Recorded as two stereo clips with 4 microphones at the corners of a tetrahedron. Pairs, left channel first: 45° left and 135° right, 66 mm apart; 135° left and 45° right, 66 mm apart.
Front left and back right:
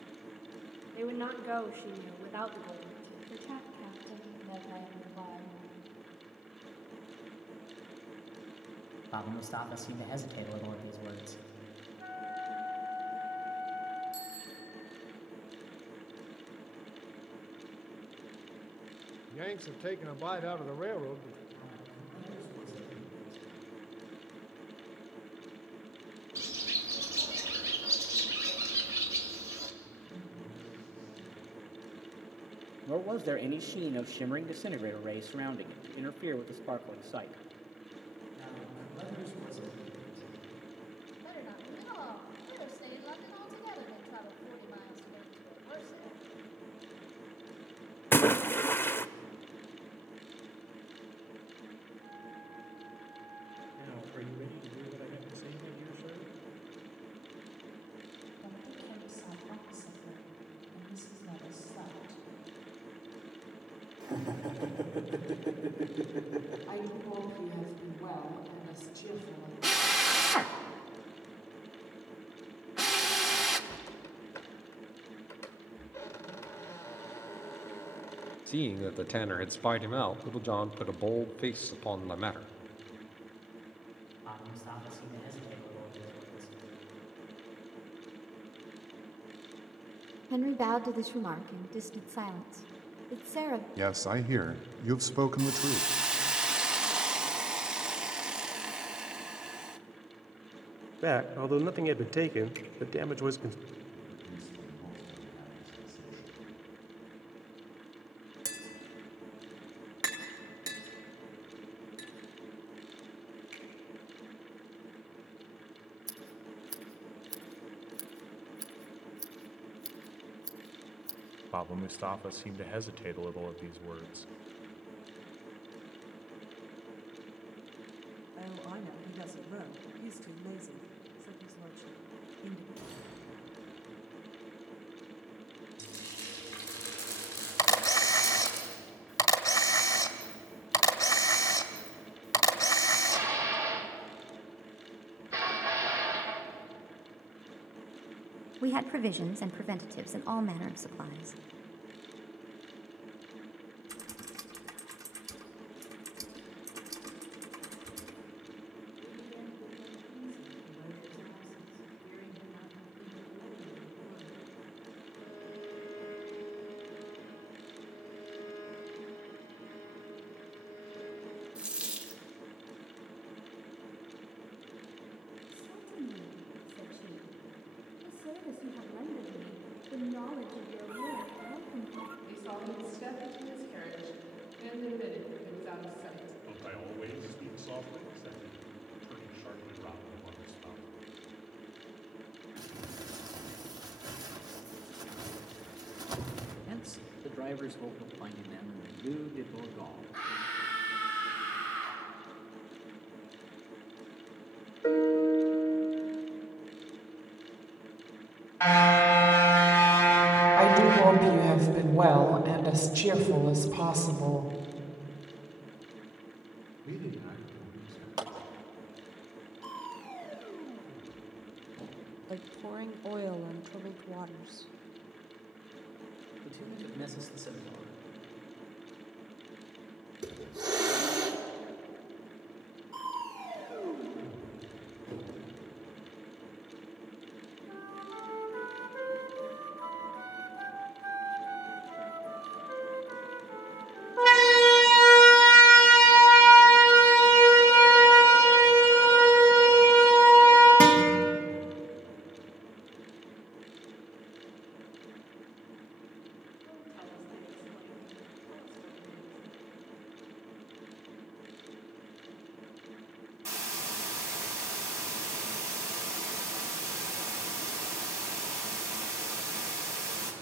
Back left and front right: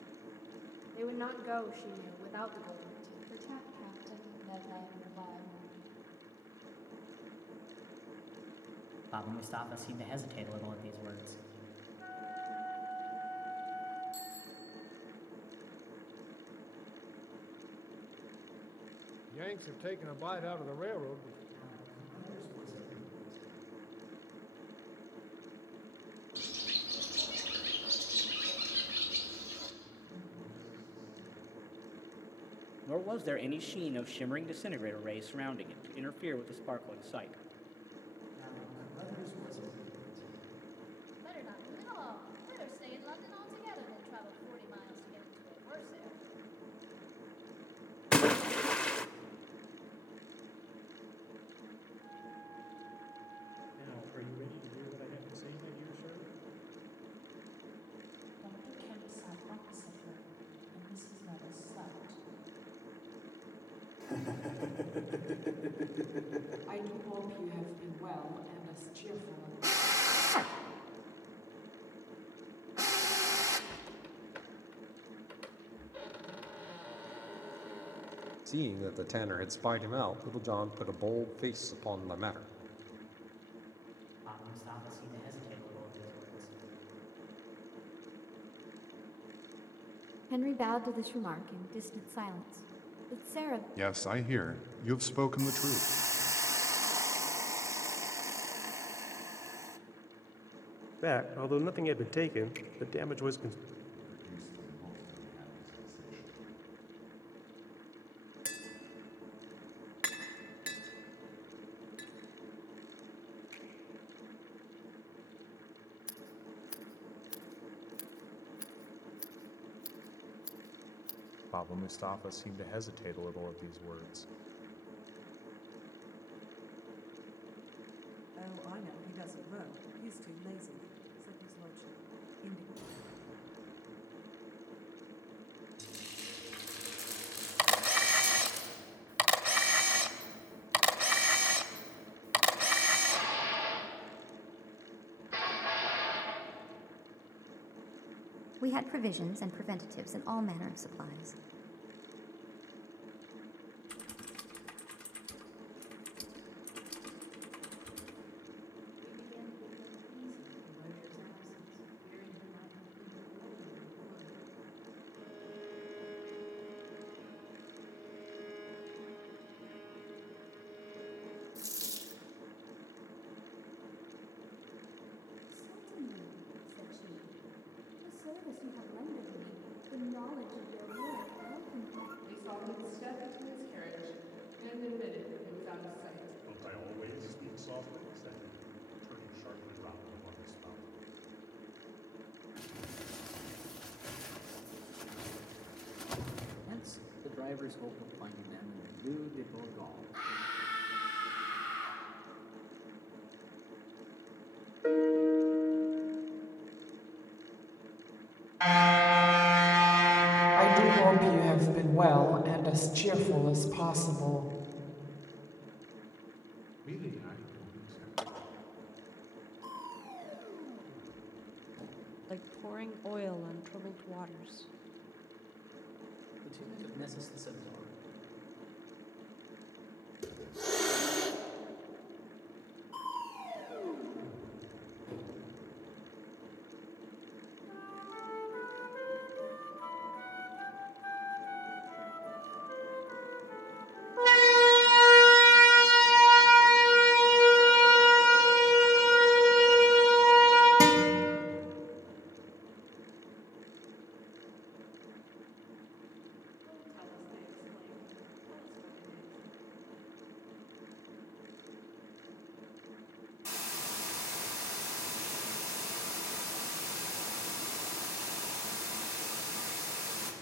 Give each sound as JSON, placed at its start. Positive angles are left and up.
{"t": 0.9, "sound": "a woman speaking", "azimuth_deg": -85, "distance_m": 1.8}
{"t": 3.0, "sound": "a woman speaking", "azimuth_deg": -75, "distance_m": 3.0}
{"t": 9.1, "sound": "a man speaking", "azimuth_deg": 20, "distance_m": 1.7}
{"t": 12.0, "sound": "a flute", "azimuth_deg": -90, "distance_m": 4.0}
{"t": 14.1, "sound": "a bicycle bell", "azimuth_deg": 0, "distance_m": 7.0}
{"t": 19.3, "sound": "a man speaking", "azimuth_deg": 105, "distance_m": 0.6}
{"t": 21.5, "sound": "a man speaking", "azimuth_deg": -5, "distance_m": 8.5}
{"t": 26.4, "sound": "a bird", "azimuth_deg": -95, "distance_m": 1.8}
{"t": 29.8, "sound": "a man speaking", "azimuth_deg": -25, "distance_m": 8.5}
{"t": 32.9, "sound": "a man speaking", "azimuth_deg": -135, "distance_m": 0.8}
{"t": 38.4, "sound": "a man speaking", "azimuth_deg": -80, "distance_m": 8.5}
{"t": 41.2, "sound": "a woman speaking", "azimuth_deg": 10, "distance_m": 3.0}
{"t": 48.1, "sound": "a splash", "azimuth_deg": 70, "distance_m": 0.7}
{"t": 52.0, "sound": "a flute", "azimuth_deg": -90, "distance_m": 7.0}
{"t": 53.8, "sound": "a man speaking", "azimuth_deg": 180, "distance_m": 2.5}
{"t": 58.4, "sound": "a woman speaking", "azimuth_deg": 5, "distance_m": 7.5}
{"t": 64.0, "sound": "laughter", "azimuth_deg": -130, "distance_m": 3.5}
{"t": 66.7, "sound": "a woman speaking", "azimuth_deg": 10, "distance_m": 4.5}
{"t": 69.6, "sound": "a drill", "azimuth_deg": -45, "distance_m": 1.2}
{"t": 73.7, "sound": "a squeak", "azimuth_deg": 10, "distance_m": 1.3}
{"t": 78.5, "sound": "a man speaking", "azimuth_deg": -25, "distance_m": 0.6}
{"t": 84.2, "sound": "a man speaking", "azimuth_deg": -30, "distance_m": 5.0}
{"t": 90.3, "sound": "a woman speaking", "azimuth_deg": -100, "distance_m": 1.0}
{"t": 93.8, "sound": "a man speaking", "azimuth_deg": -150, "distance_m": 0.5}
{"t": 95.4, "sound": "a hiss", "azimuth_deg": -60, "distance_m": 0.6}
{"t": 101.0, "sound": "a man speaking", "azimuth_deg": 180, "distance_m": 0.6}
{"t": 102.5, "sound": "a finger snap", "azimuth_deg": -155, "distance_m": 2.5}
{"t": 103.9, "sound": "a man speaking", "azimuth_deg": 5, "distance_m": 7.0}
{"t": 108.5, "sound": "tapping", "azimuth_deg": -115, "distance_m": 2.5}
{"t": 113.5, "sound": "a finger snap", "azimuth_deg": -60, "distance_m": 4.0}
{"t": 116.1, "sound": "scissors", "azimuth_deg": -120, "distance_m": 1.5}
{"t": 121.5, "sound": "a man speaking", "azimuth_deg": 155, "distance_m": 0.6}
{"t": 128.4, "sound": "a woman speaking", "azimuth_deg": -95, "distance_m": 1.3}
{"t": 132.8, "sound": "a gunshot", "azimuth_deg": -35, "distance_m": 8.5}
{"t": 135.8, "sound": "frying", "azimuth_deg": -5, "distance_m": 6.5}
{"t": 137.6, "sound": "a camera shutter", "azimuth_deg": 15, "distance_m": 1.5}
{"t": 143.1, "sound": "dishes clattering", "azimuth_deg": -90, "distance_m": 2.5}
{"t": 148.6, "sound": "a woman speaking", "azimuth_deg": -85, "distance_m": 0.7}
{"t": 153.9, "sound": "typing on a keyboard", "azimuth_deg": -150, "distance_m": 1.3}
{"t": 159.0, "sound": "a woman speaking", "azimuth_deg": -20, "distance_m": 4.0}
{"t": 165.1, "sound": "a violin", "azimuth_deg": -5, "distance_m": 5.0}
{"t": 171.6, "sound": "a dropped coin", "azimuth_deg": -60, "distance_m": 1.6}
{"t": 175.5, "sound": "a woman speaking", "azimuth_deg": -65, "distance_m": 2.5}
{"t": 180.9, "sound": "a squeak", "azimuth_deg": -75, "distance_m": 1.4}
{"t": 182.3, "sound": "a woman speaking", "azimuth_deg": -40, "distance_m": 7.0}
{"t": 186.5, "sound": "a man speaking", "azimuth_deg": -65, "distance_m": 3.0}
{"t": 192.6, "sound": "crumpling", "azimuth_deg": -140, "distance_m": 1.6}
{"t": 196.7, "sound": "a man speaking", "azimuth_deg": -55, "distance_m": 1.8}
{"t": 200.1, "sound": "a scream", "azimuth_deg": -30, "distance_m": 6.0}
{"t": 204.8, "sound": "a piano", "azimuth_deg": 0, "distance_m": 2.5}
{"t": 208.6, "sound": "a car horn", "azimuth_deg": -10, "distance_m": 3.0}
{"t": 210.6, "sound": "a woman speaking", "azimuth_deg": -160, "distance_m": 2.5}
{"t": 216.8, "sound": "a man speaking", "azimuth_deg": -145, "distance_m": 2.5}
{"t": 218.2, "sound": "a clap", "azimuth_deg": -130, "distance_m": 2.0}
{"t": 219.6, "sound": "crushing", "azimuth_deg": -30, "distance_m": 1.0}
{"t": 222.3, "sound": "a woman speaking", "azimuth_deg": -150, "distance_m": 0.7}
{"t": 226.4, "sound": "a man speaking", "azimuth_deg": -90, "distance_m": 3.0}
{"t": 230.2, "sound": "a hiss", "azimuth_deg": -135, "distance_m": 3.5}
{"t": 232.9, "sound": "crushing", "azimuth_deg": -110, "distance_m": 3.5}
{"t": 237.7, "sound": "a flute", "azimuth_deg": -165, "distance_m": 3.0}
{"t": 244.2, "sound": "a siren", "azimuth_deg": -45, "distance_m": 2.0}
{"t": 250.8, "sound": "a guitar", "azimuth_deg": -25, "distance_m": 2.0}
{"t": 256.6, "sound": "a woman speaking", "azimuth_deg": -25, "distance_m": 5.0}
{"t": 263.4, "sound": "a hiss", "azimuth_deg": -95, "distance_m": 5.0}